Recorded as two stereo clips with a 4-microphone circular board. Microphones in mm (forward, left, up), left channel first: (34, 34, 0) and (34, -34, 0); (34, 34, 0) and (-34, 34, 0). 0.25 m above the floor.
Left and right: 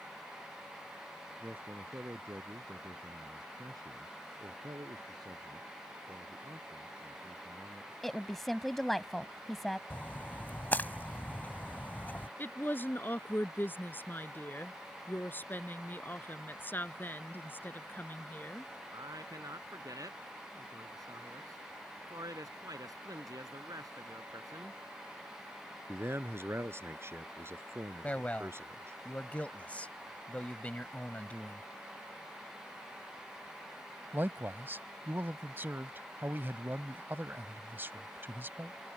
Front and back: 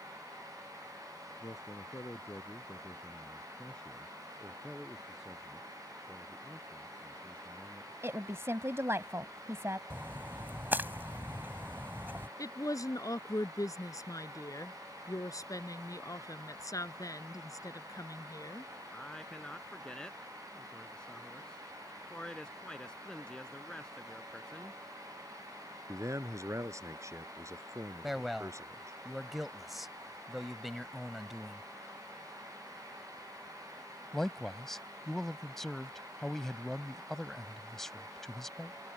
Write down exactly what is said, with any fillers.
Thus, when a fellow judges that they pronounce cashless, Othello is the subject, while the actor is the It would be simply delightful, he said. It was an awkward business, my dear. You're spending the autumn at Southend instead of coming here. I cannot forget it, replied the Sawhorse, for it is quite as flimsy as the rest of your person. To them, his rattlesnake ship was a form of Farewell. Personage. You are guiltless, though you've been your own undoing. Likewise, you will have observed how he had run the other end of this rope to his boat.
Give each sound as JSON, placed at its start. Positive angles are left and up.
{"t": 1.4, "sound": "a man speaking", "azimuth_deg": -30}
{"t": 8.0, "sound": "a woman speaking", "azimuth_deg": 175}
{"t": 9.9, "sound": "a splash", "azimuth_deg": 135}
{"t": 12.4, "sound": "a woman speaking", "azimuth_deg": 30}
{"t": 18.9, "sound": "a man speaking", "azimuth_deg": -75}
{"t": 25.9, "sound": "a man speaking", "azimuth_deg": -140}
{"t": 28.0, "sound": "a man speaking", "azimuth_deg": 95}
{"t": 34.1, "sound": "a man speaking", "azimuth_deg": -80}